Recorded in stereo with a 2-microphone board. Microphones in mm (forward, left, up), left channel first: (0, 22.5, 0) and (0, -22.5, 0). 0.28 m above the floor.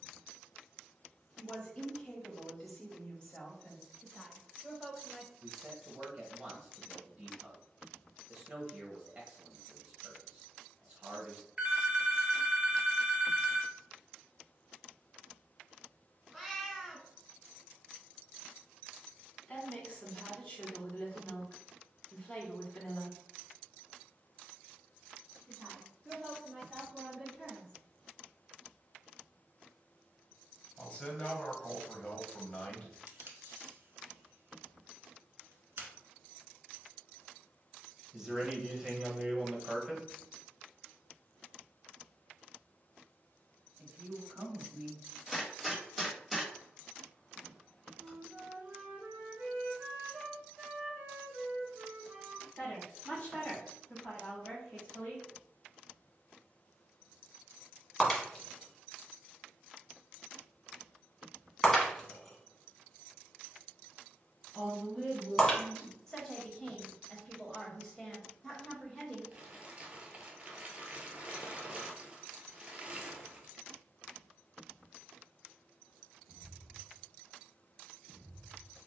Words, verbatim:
was incapable of deceiving himself and his dad. Your folks and I... We set to work at once to build the depot. The snow here was excellent for this purpose. As hard as... Then mix some powdered sugar with a little milk and flavour with vanilla. Besides, your folks and myself were on good terms. I'll send out our call for help from nine to... Is there anything new on the carpet? If you will come with me... Better, much better, replied Oliver hastily. On the lid will... Such I became, as people are who stand, not comprehending.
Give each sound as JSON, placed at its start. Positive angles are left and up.
{"t": 1.4, "sound": "a woman speaking", "side_deg": 15, "distance_m": 1.1}
{"t": 4.0, "sound": "a woman speaking", "side_deg": 0, "distance_m": 1.0}
{"t": 5.4, "sound": "a man speaking", "side_deg": -20, "distance_m": 1.1}
{"t": 11.6, "sound": "a phone ringing", "side_deg": -20, "distance_m": 0.9}
{"t": 16.3, "sound": "a cat meowing", "side_deg": 0, "distance_m": 1.1}
{"t": 19.5, "sound": "a woman speaking", "side_deg": 30, "distance_m": 2.0}
{"t": 25.5, "sound": "a woman speaking", "side_deg": -25, "distance_m": 2.5}
{"t": 30.8, "sound": "a man speaking", "side_deg": 30, "distance_m": 1.4}
{"t": 33.1, "sound": "tape being pulled", "side_deg": -65, "distance_m": 1.1}
{"t": 38.1, "sound": "a man speaking", "side_deg": -10, "distance_m": 1.0}
{"t": 43.8, "sound": "a woman speaking", "side_deg": -40, "distance_m": 1.9}
{"t": 45.3, "sound": "a gunshot", "side_deg": 0, "distance_m": 1.6}
{"t": 48.0, "sound": "a flute", "side_deg": -40, "distance_m": 1.1}
{"t": 52.6, "sound": "a woman speaking", "side_deg": 30, "distance_m": 1.8}
{"t": 58.0, "sound": "breaking glass", "side_deg": 15, "distance_m": 1.5}
{"t": 64.5, "sound": "a woman speaking", "side_deg": -5, "distance_m": 2.0}
{"t": 66.1, "sound": "a woman speaking", "side_deg": 15, "distance_m": 1.5}
{"t": 69.3, "sound": "crumpling", "side_deg": -25, "distance_m": 1.2}
{"t": 76.3, "sound": "footsteps", "side_deg": 5, "distance_m": 1.0}